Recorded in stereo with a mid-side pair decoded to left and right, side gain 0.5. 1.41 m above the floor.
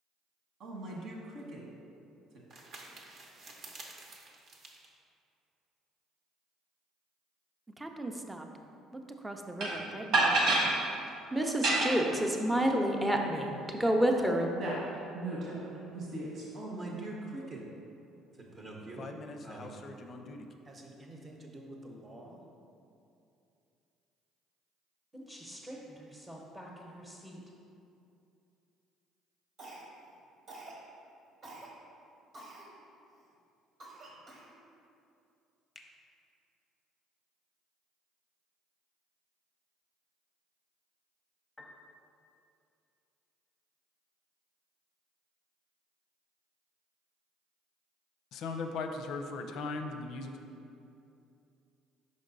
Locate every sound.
0.6 s a man speaking: 60° right, 1.5 m
2.5 s crumpling: 55° right, 1.0 m
7.7 s a woman speaking: 10° right, 0.5 m
9.6 s dishes clattering: 70° right, 1.7 m
11.3 s a woman speaking: 10° right, 0.8 m
14.6 s a woman speaking: 55° right, 1.4 m
16.5 s a man speaking: 35° right, 0.9 m
18.8 s a man speaking: 45° left, 0.5 m
20.6 s a man speaking: 30° right, 1.0 m
25.1 s a woman speaking: 15° right, 1.0 m
29.6 s a cough: 55° right, 1.3 m
35.8 s a finger snap: 25° left, 0.7 m
41.6 s a piano: 25° left, 0.7 m
48.3 s a man speaking: 70° left, 0.5 m